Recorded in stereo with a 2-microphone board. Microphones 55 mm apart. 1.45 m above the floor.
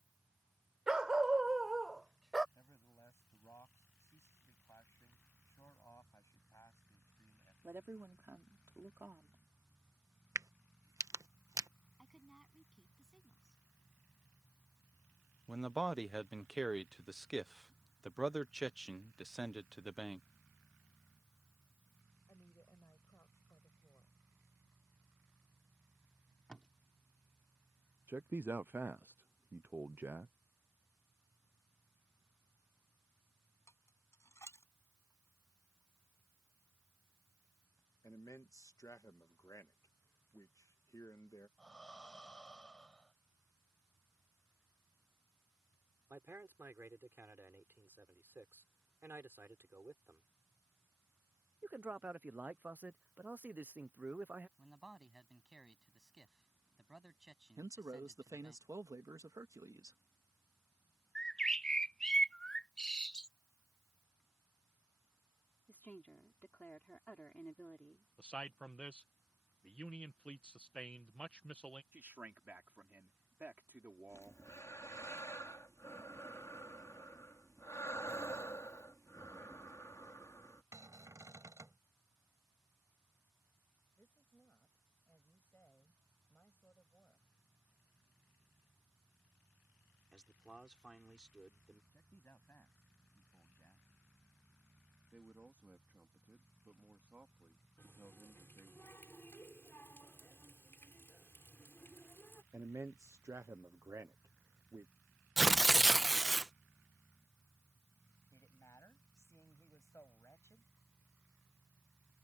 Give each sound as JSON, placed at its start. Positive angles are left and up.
{"t": 0.9, "sound": "a dog barking", "side_deg": -15}
{"t": 2.5, "sound": "a man speaking", "side_deg": 60}
{"t": 7.6, "sound": "a woman speaking", "side_deg": -40}
{"t": 10.3, "sound": "a crack", "side_deg": -70}
{"t": 12.0, "sound": "a woman speaking", "side_deg": -15}
{"t": 15.5, "sound": "a man speaking", "side_deg": 5}
{"t": 22.3, "sound": "a woman speaking", "side_deg": 65}
{"t": 26.5, "sound": "tape being pulled", "side_deg": 20}
{"t": 28.1, "sound": "a man speaking", "side_deg": -35}
{"t": 33.7, "sound": "dishes clattering", "side_deg": 60}
{"t": 38.0, "sound": "a man speaking", "side_deg": 70}
{"t": 41.6, "sound": "breathing", "side_deg": 10}
{"t": 46.1, "sound": "a man speaking", "side_deg": -40}
{"t": 51.6, "sound": "a man speaking", "side_deg": -30}
{"t": 54.6, "sound": "a man speaking", "side_deg": -10}
{"t": 57.6, "sound": "a man speaking", "side_deg": -80}
{"t": 61.1, "sound": "a bird", "side_deg": 15}
{"t": 65.7, "sound": "a woman speaking", "side_deg": 30}
{"t": 68.2, "sound": "a man speaking", "side_deg": 20}
{"t": 71.9, "sound": "a man speaking", "side_deg": -30}
{"t": 74.1, "sound": "breathing", "side_deg": 70}
{"t": 80.7, "sound": "a cupboard door", "side_deg": -70}
{"t": 84.0, "sound": "a woman speaking", "side_deg": 40}
{"t": 90.1, "sound": "a man speaking", "side_deg": -15}
{"t": 91.9, "sound": "a man speaking", "side_deg": 40}
{"t": 95.1, "sound": "a man speaking", "side_deg": -30}
{"t": 97.8, "sound": "a running tap", "side_deg": 50}
{"t": 102.5, "sound": "a man speaking", "side_deg": -60}
{"t": 105.4, "sound": "tearing paper", "side_deg": 0}
{"t": 108.3, "sound": "a woman speaking", "side_deg": 60}